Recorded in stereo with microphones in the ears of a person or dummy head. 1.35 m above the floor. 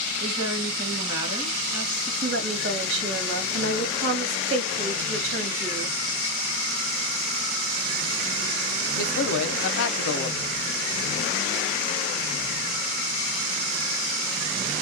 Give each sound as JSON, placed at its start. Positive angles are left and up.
{"t": 0.2, "sound": "a woman speaking", "side_deg": -20, "distance_m": 1.4}
{"t": 2.2, "sound": "a woman speaking", "side_deg": -85, "distance_m": 1.5}
{"t": 9.0, "sound": "a man speaking", "side_deg": 80, "distance_m": 0.6}